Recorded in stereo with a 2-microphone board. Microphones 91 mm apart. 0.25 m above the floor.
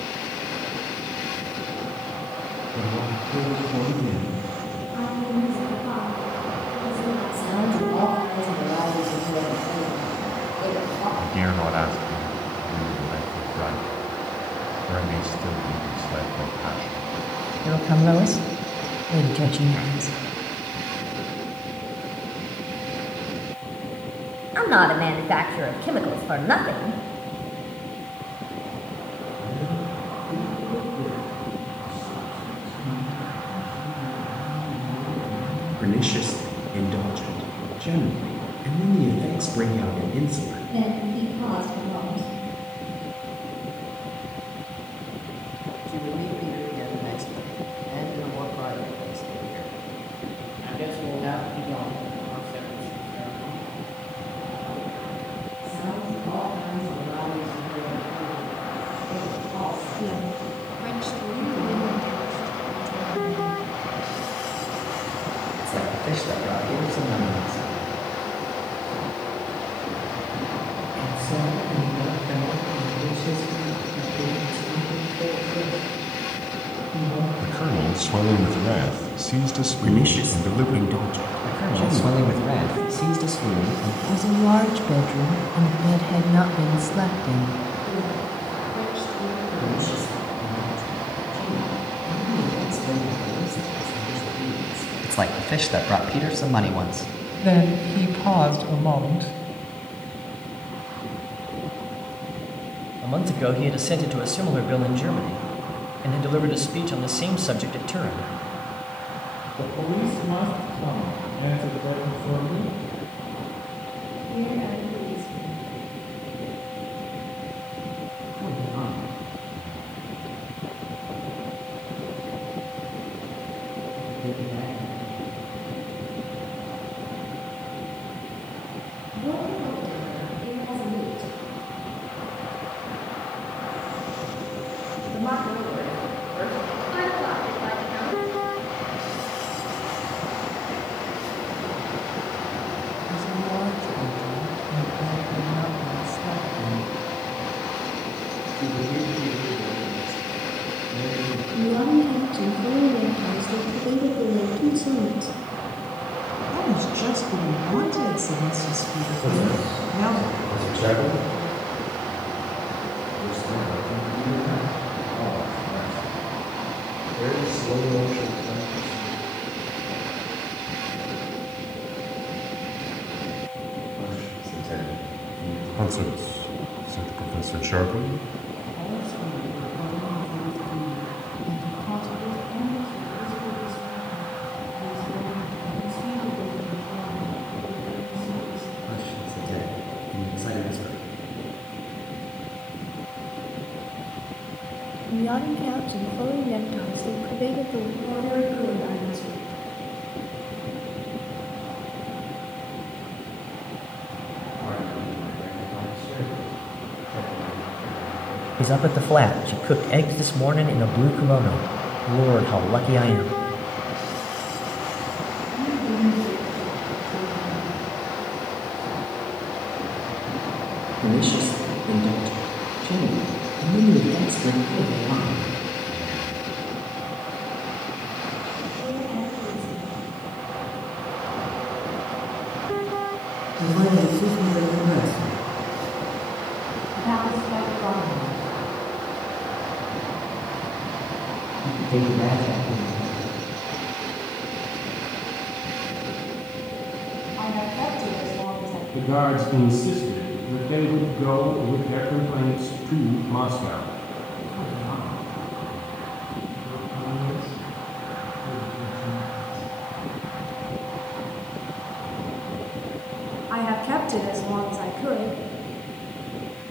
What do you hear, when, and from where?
2.8 s a man speaking: 25° right (ahead or behind), 3.5 m; by 4.8 s 55° right (ahead or behind), 2.5 m
4.9 s a woman speaking: 30° left (ahead or behind), 4.5 m
7.3 s a woman speaking: 70° left (ahead or behind), 5.5 m
11.2 s a man speaking: 15° right (ahead or behind), 1.4 m
17.6 s a woman speaking: 10° right (ahead or behind), 1.1 m
24.6 s a woman speaking: 20° right (ahead or behind), 1.1 m
29.4 s a man speaking: 25° right (ahead or behind), 5.5 m
35.8 s a woman speaking: 10° right (ahead or behind), 3.5 m
40.7 s a woman speaking: 70° right (ahead or behind), 5 m
45.9 s a man speaking: 30° left (ahead or behind), 2 m
50.6 s a man speaking: 15° right (ahead or behind), 4.5 m
55.6 s a woman speaking: 35° right (ahead or behind), 3.5 m
60.0 s a woman speaking: 5° left (ahead or behind), 2.5 m
61.3 s a woman speaking: 35° left (ahead or behind), 1.7 m
65.6 s a man speaking: 5° left (ahead or behind), 5 m
71.0 s a man speaking: 20° right (ahead or behind), 5.5 m
77.4 s a man speaking: 5° right (ahead or behind), 1.1 m
79.8 s a woman speaking: 25° right (ahead or behind), 1.6 m
81.5 s a man speaking: 10° left (ahead or behind), 1.7 m
84.0 s a woman speaking: centre (ahead or behind), 1.1 m
87.9 s a woman speaking: 55° left (ahead or behind), 4.5 m
89.6 s a woman speaking: 30° left (ahead or behind), 7 m
95.0 s a man speaking: 10° left (ahead or behind), 1.5 m
97.4 s a woman speaking: 20° left (ahead or behind), 1.2 m
103.0 s a man speaking: 10° right (ahead or behind), 1.2 m
109.6 s a man speaking: 60° left (ahead or behind), 4.5 m
114.1 s a woman speaking: 65° left (ahead or behind), 7.5 m
118.3 s a man speaking: 40° right (ahead or behind), 2.5 m
124.0 s a man speaking: 30° right (ahead or behind), 4 m
129.1 s a woman speaking: 55° right (ahead or behind), 3 m
135.1 s a woman speaking: 15° left (ahead or behind), 9 m
136.7 s a woman speaking: 5° left (ahead or behind), 4.5 m
143.0 s a woman speaking: 35° left (ahead or behind), 1.4 m
148.6 s a man speaking: 25° left (ahead or behind), 2.5 m
151.6 s a woman speaking: 60° right (ahead or behind), 3 m
156.5 s a woman speaking: 30° right (ahead or behind), 2.5 m
159.2 s a man speaking: 55° right (ahead or behind), 7.5 m
163.2 s a man speaking: 75° left (ahead or behind), 6 m
167.2 s a man speaking: 15° right (ahead or behind), 7 m
174.0 s a man speaking: 5° left (ahead or behind), 9.5 m
175.8 s a man speaking: 35° right (ahead or behind), 1.2 m
178.8 s a woman speaking: 55° left (ahead or behind), 2.5 m
182.2 s a woman speaking: 10° right (ahead or behind), 6.5 m
188.9 s a man speaking: 60° left (ahead or behind), 4 m
195.1 s a woman speaking: 20° left (ahead or behind), 1.1 m
198.0 s a woman speaking: 50° left (ahead or behind), 5.5 m
204.6 s a man speaking: 30° left (ahead or behind), 6 m
208.6 s a man speaking: 20° left (ahead or behind), 1.0 m
215.5 s a woman speaking: 35° left (ahead or behind), 5 m
221.0 s a woman speaking: 70° right (ahead or behind), 4 m
224.6 s a man speaking: 15° left (ahead or behind), 5 m
228.6 s a woman speaking: centre (ahead or behind), 7.5 m
233.6 s a man speaking: 60° right (ahead or behind), 3 m
237.0 s a woman speaking: 10° right (ahead or behind), 2 m
241.6 s a man speaking: 30° left (ahead or behind), 8.5 m
247.4 s a woman speaking: 40° left (ahead or behind), 2.5 m
248.9 s a man speaking: 45° left (ahead or behind), 1.8 m
254.5 s a man speaking: 50° left (ahead or behind), 2.5 m
256.6 s a woman speaking: 15° right (ahead or behind), 9 m
263.5 s a woman speaking: 30° right (ahead or behind), 3 m